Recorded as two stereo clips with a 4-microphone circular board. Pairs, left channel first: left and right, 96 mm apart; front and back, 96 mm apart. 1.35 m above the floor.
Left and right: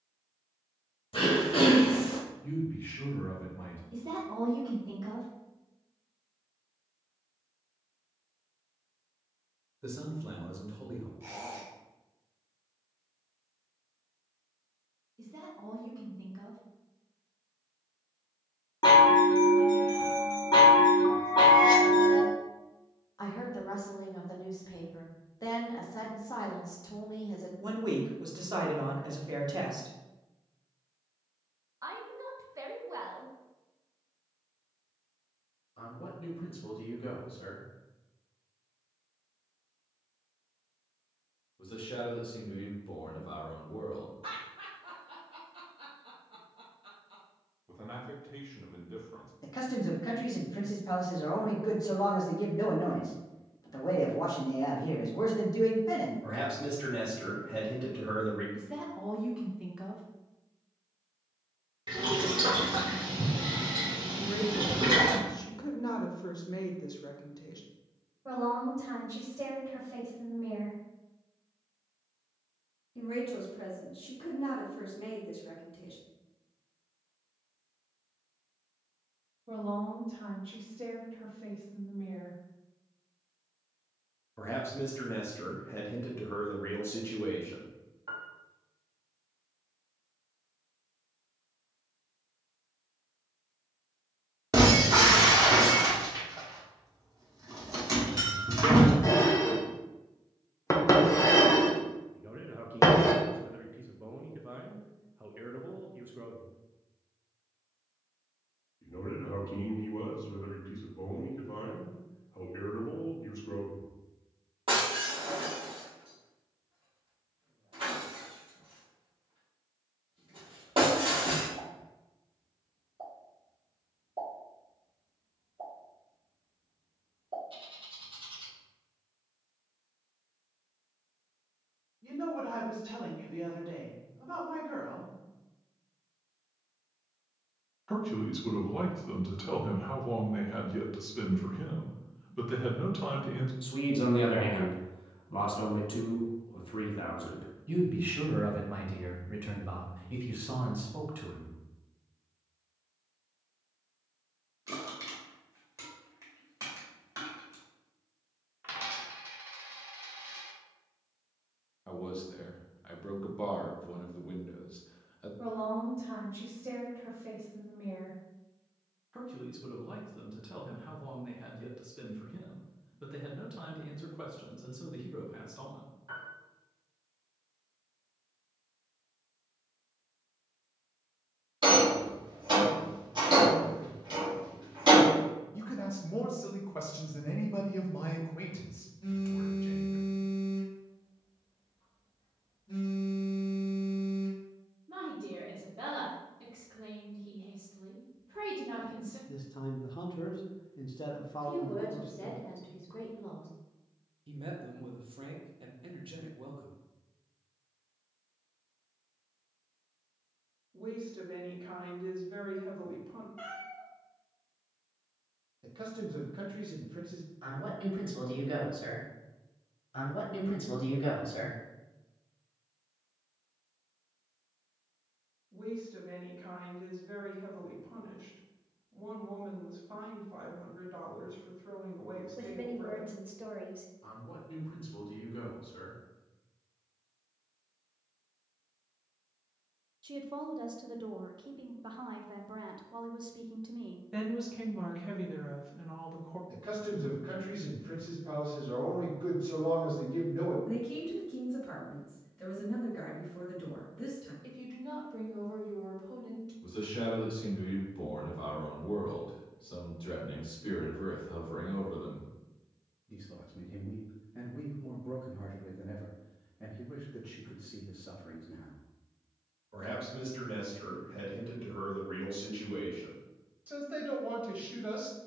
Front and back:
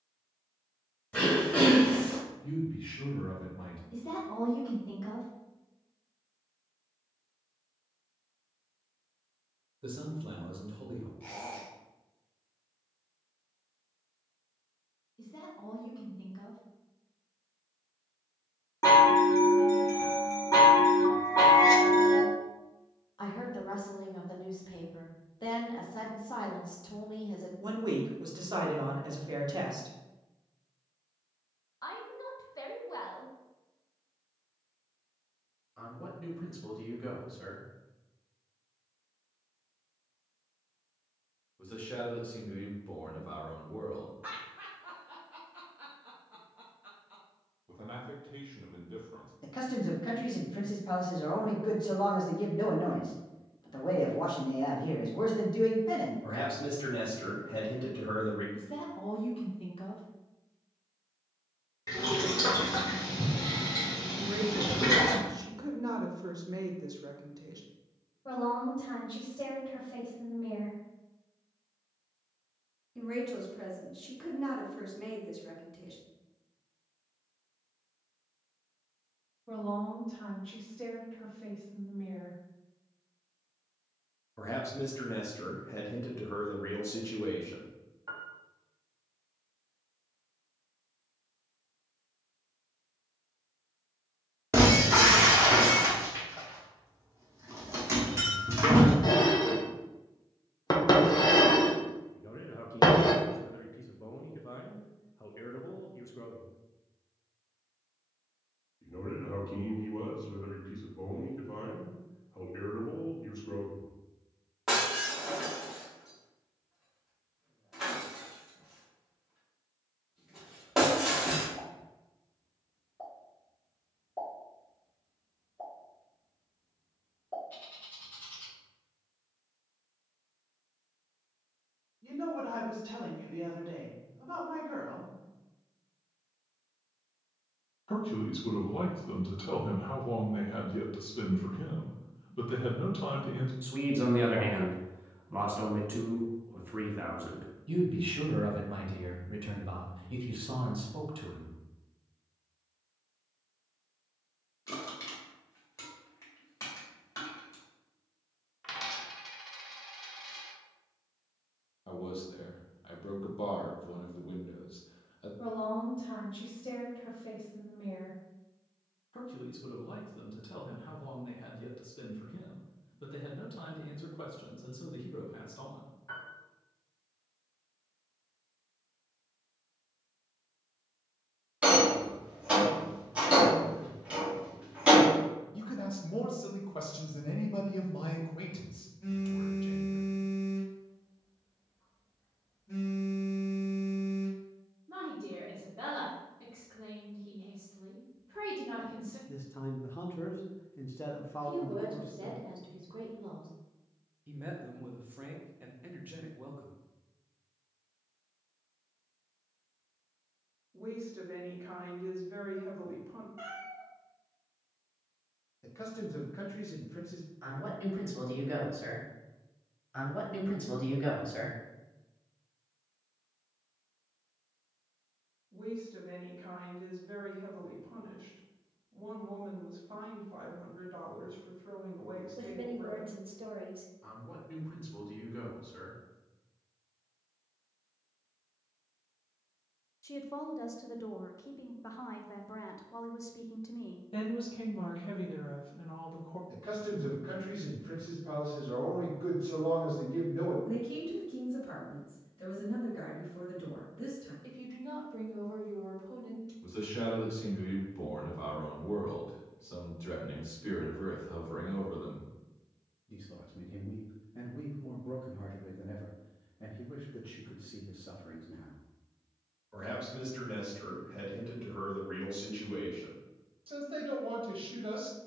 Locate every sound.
1.1 s throat clearing: 75° left, 1.4 m
2.4 s a man speaking: 20° left, 1.4 m
3.9 s a woman speaking: 50° right, 1.0 m
9.8 s a man speaking: 150° right, 0.9 m
11.2 s a squeak: 55° right, 1.1 m
15.2 s a woman speaking: 40° right, 1.1 m
18.8 s a chime: 50° left, 1.1 m
23.2 s a woman speaking: 40° left, 1.0 m
27.6 s a man speaking: 135° right, 0.9 m
31.8 s a woman speaking: 40° right, 0.6 m
35.8 s a man speaking: 90° left, 1.0 m
41.6 s a man speaking: 75° left, 1.1 m
44.2 s laughter: 105° right, 0.7 m
47.7 s a man speaking: 145° right, 1.2 m
49.4 s a man speaking: 40° left, 1.0 m
56.2 s a man speaking: straight ahead, 1.4 m
58.5 s a woman speaking: 10° right, 1.1 m
61.9 s boiling: 55° right, 1.5 m
64.1 s a woman speaking: 135° left, 0.6 m
68.2 s a woman speaking: 35° right, 1.6 m
73.0 s a woman speaking: 90° left, 1.3 m
79.5 s a woman speaking: 80° right, 1.7 m
84.4 s a man speaking: 40° left, 0.6 m
88.1 s a piano: 130° right, 0.5 m
94.5 s breaking glass: 130° right, 1.2 m
99.0 s dishes clattering: 40° left, 0.6 m
102.1 s a man speaking: 35° right, 0.5 m
108.8 s a man speaking: 40° left, 1.1 m
114.7 s breaking glass: 95° right, 1.5 m
121.6 s a pop: 70° right, 1.7 m
127.5 s a bird: 70° right, 1.1 m
132.0 s a woman speaking: 135° right, 1.3 m
137.9 s a man speaking: 5° right, 1.0 m
143.6 s a man speaking: 110° left, 0.9 m
147.7 s a man speaking: 160° right, 1.0 m
154.7 s crushing: 45° right, 1.5 m
158.6 s a dropped coin: 90° right, 0.9 m
161.9 s a man speaking: 10° left, 0.8 m
165.4 s a woman speaking: 25° right, 1.5 m
169.1 s a man speaking: 10° right, 0.8 m
176.1 s a piano: 55° right, 1.4 m
181.6 s a rattle: 105° right, 1.2 m
185.5 s a man speaking: 25° left, 0.6 m
189.0 s a phone buzzing: 60° left, 1.3 m
194.9 s a woman speaking: 120° right, 1.2 m
199.3 s a man speaking: 60° left, 0.5 m
201.3 s a woman speaking: 155° left, 0.6 m
204.3 s a man speaking: 110° right, 0.7 m
210.7 s a woman speaking: 115° right, 1.0 m
213.4 s a cat meowing: 155° left, 1.1 m
215.6 s a man speaking: 60° right, 0.9 m
217.4 s a man speaking: 120° right, 1.5 m
219.9 s a man speaking: 80° left, 1.4 m
225.5 s a woman speaking: 140° right, 1.7 m
232.4 s a woman speaking: 160° right, 0.8 m
234.0 s a man speaking: 75° left, 1.1 m
240.0 s a woman speaking: 55° right, 0.5 m
244.1 s a woman speaking: 5° right, 1.0 m
246.5 s a man speaking: 135° right, 1.6 m
250.7 s a woman speaking: 20° left, 1.7 m
254.4 s a woman speaking: 135° right, 1.3 m
256.6 s a man speaking: 60° left, 1.4 m
263.1 s a man speaking: 5° right, 1.1 m
269.7 s a man speaking: 100° right, 1.9 m
273.7 s a woman speaking: 165° right, 0.9 m